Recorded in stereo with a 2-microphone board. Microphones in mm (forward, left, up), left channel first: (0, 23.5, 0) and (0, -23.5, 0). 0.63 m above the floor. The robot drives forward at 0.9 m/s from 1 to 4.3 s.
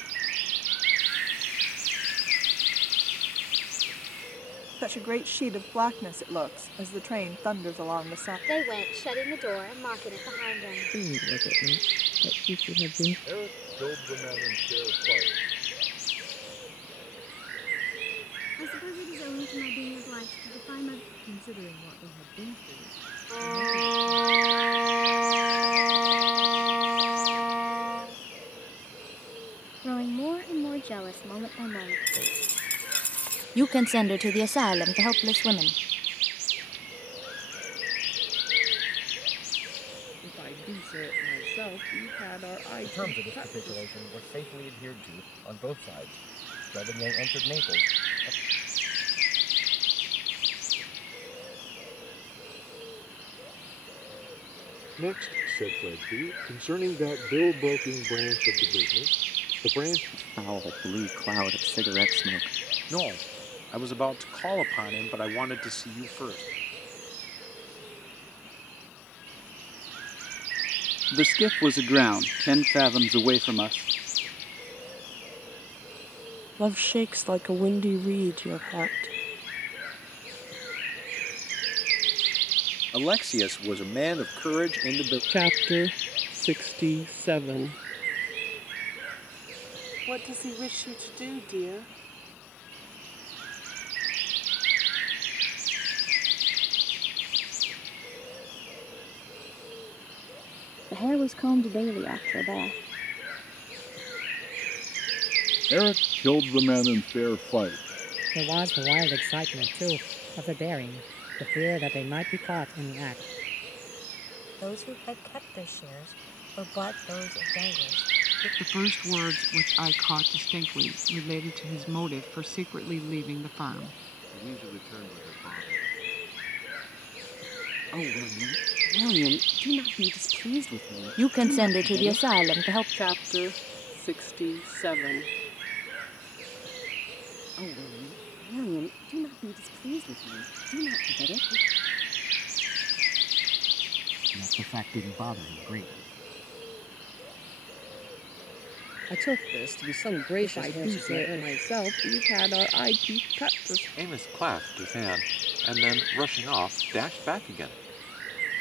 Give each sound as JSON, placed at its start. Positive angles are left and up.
{"t": 4.8, "sound": "a woman speaking", "side_deg": -45}
{"t": 8.5, "sound": "a woman speaking", "side_deg": 10}
{"t": 10.8, "sound": "a woman speaking", "side_deg": 55}
{"t": 13.2, "sound": "a man speaking", "side_deg": -45}
{"t": 18.6, "sound": "a woman speaking", "side_deg": 80}
{"t": 21.1, "sound": "a woman speaking", "side_deg": 60}
{"t": 23.3, "sound": "a violin", "side_deg": -10}
{"t": 29.8, "sound": "a woman speaking", "side_deg": 30}
{"t": 32.1, "sound": "a dropped coin", "side_deg": 30}
{"t": 33.5, "sound": "a woman speaking", "side_deg": 0}
{"t": 40.2, "sound": "a woman speaking", "side_deg": 65}
{"t": 42.8, "sound": "a man speaking", "side_deg": 40}
{"t": 55.0, "sound": "a man speaking", "side_deg": -30}
{"t": 60.1, "sound": "a man speaking", "side_deg": -15}
{"t": 62.9, "sound": "a man speaking", "side_deg": 10}
{"t": 71.1, "sound": "a man speaking", "side_deg": -25}
{"t": 76.6, "sound": "a woman speaking", "side_deg": -40}
{"t": 82.9, "sound": "a man speaking", "side_deg": 0}
{"t": 85.3, "sound": "a woman speaking", "side_deg": -35}
{"t": 90.1, "sound": "a woman speaking", "side_deg": -30}
{"t": 100.9, "sound": "a woman speaking", "side_deg": 15}
{"t": 105.7, "sound": "a man speaking", "side_deg": 25}
{"t": 108.3, "sound": "a man speaking", "side_deg": -45}
{"t": 114.6, "sound": "a woman speaking", "side_deg": 60}
{"t": 118.6, "sound": "a woman speaking", "side_deg": -15}
{"t": 124.3, "sound": "a man speaking", "side_deg": 30}
{"t": 127.9, "sound": "a woman speaking", "side_deg": 10}
{"t": 131.2, "sound": "a woman speaking", "side_deg": -20}
{"t": 132.9, "sound": "a woman speaking", "side_deg": 45}
{"t": 137.6, "sound": "a woman speaking", "side_deg": 10}
{"t": 144.3, "sound": "a man speaking", "side_deg": -75}
{"t": 149.1, "sound": "a man speaking", "side_deg": 15}
{"t": 150.4, "sound": "a woman speaking", "side_deg": 55}
{"t": 154.0, "sound": "a man speaking", "side_deg": -20}